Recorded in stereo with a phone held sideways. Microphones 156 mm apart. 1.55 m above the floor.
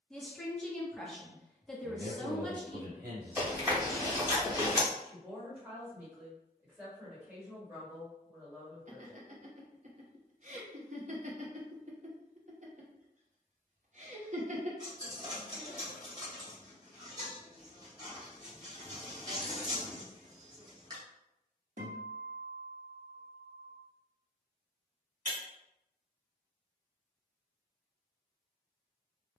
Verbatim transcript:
The astringent impression that there is so much need. Warner trials meekly, except for an occasional grumble when alone with her.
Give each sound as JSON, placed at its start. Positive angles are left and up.
{"t": 0.1, "sound": "a woman speaking", "side_deg": 5, "distance_m": 0.7}
{"t": 1.8, "sound": "a man speaking", "side_deg": -80, "distance_m": 1.3}
{"t": 3.4, "sound": "chewing", "side_deg": -10, "distance_m": 1.2}
{"t": 4.9, "sound": "a woman speaking", "side_deg": -5, "distance_m": 1.3}
{"t": 8.9, "sound": "laughter", "side_deg": -50, "distance_m": 0.6}
{"t": 14.8, "sound": "a dropped coin", "side_deg": -25, "distance_m": 0.9}
{"t": 21.8, "sound": "a guitar", "side_deg": -55, "distance_m": 0.8}
{"t": 25.2, "sound": "breaking glass", "side_deg": -50, "distance_m": 1.3}